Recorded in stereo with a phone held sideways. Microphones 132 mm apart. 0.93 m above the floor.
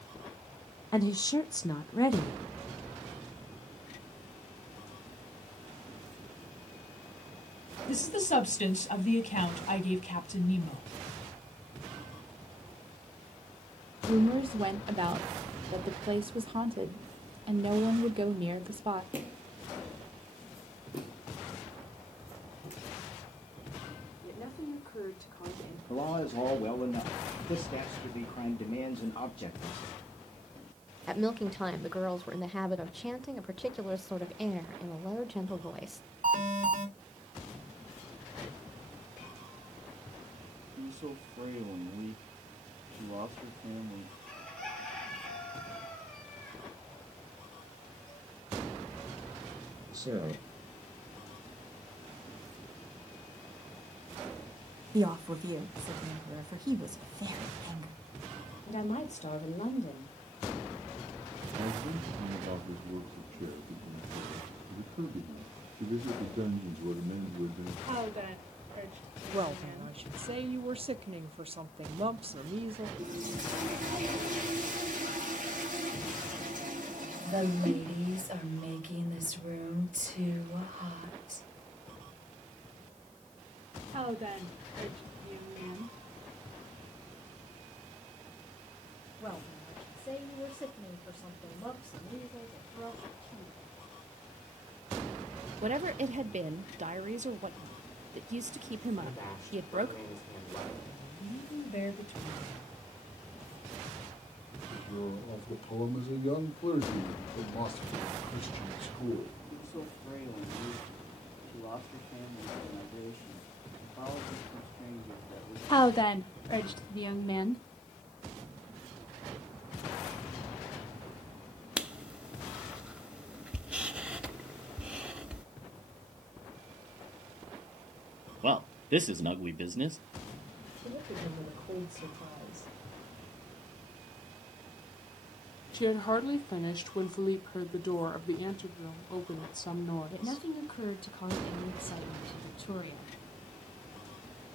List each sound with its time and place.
0.9 s a woman speaking: 30° left (ahead or behind), 0.7 m
7.9 s a woman speaking: 65° left (ahead or behind), 1.5 m
14.1 s a woman speaking: 40° right (ahead or behind), 0.8 m
19.1 s footsteps: 15° right (ahead or behind), 1.5 m; by 22.8 s 55° left (ahead or behind), 3 m
24.2 s a woman speaking: 30° left (ahead or behind), 3.5 m
25.9 s a man speaking: 40° left (ahead or behind), 1.2 m
31.1 s a woman speaking: centre (ahead or behind), 0.6 m
36.2 s an alarm: 75° right (ahead or behind), 3 m
40.8 s a man speaking: 60° right (ahead or behind), 1.4 m
44.3 s a bird: 5° left (ahead or behind), 1.9 m
49.9 s a man speaking: 25° right (ahead or behind), 0.6 m
54.9 s a woman speaking: 30° right (ahead or behind), 1.1 m
58.7 s a woman speaking: 60° left (ahead or behind), 1.1 m
61.6 s a man speaking: 60° right (ahead or behind), 1.5 m
67.8 s a woman speaking: 60° right (ahead or behind), 1.4 m
69.3 s a woman speaking: 45° right (ahead or behind), 0.5 m
73.0 s a toilet flushing: 75° right (ahead or behind), 1.9 m
77.2 s a woman speaking: 70° right (ahead or behind), 3 m
83.9 s a woman speaking: 45° right (ahead or behind), 1.0 m
89.2 s a woman speaking: 5° left (ahead or behind), 2 m
95.6 s a woman speaking: 60° right (ahead or behind), 0.5 m
99.0 s a man speaking: 25° left (ahead or behind), 3.5 m
100.8 s a woman speaking: 65° left (ahead or behind), 1.5 m
104.7 s a man speaking: 45° left (ahead or behind), 1.8 m
109.5 s a man speaking: 20° left (ahead or behind), 3 m
115.7 s a woman speaking: 35° left (ahead or behind), 0.9 m
121.8 s writing: 10° right (ahead or behind), 0.6 m
128.4 s a man speaking: 70° right (ahead or behind), 0.7 m
130.8 s a woman speaking: 75° right (ahead or behind), 2 m
135.7 s a woman speaking: 35° left (ahead or behind), 0.9 m
140.1 s a woman speaking: 40° left (ahead or behind), 0.9 m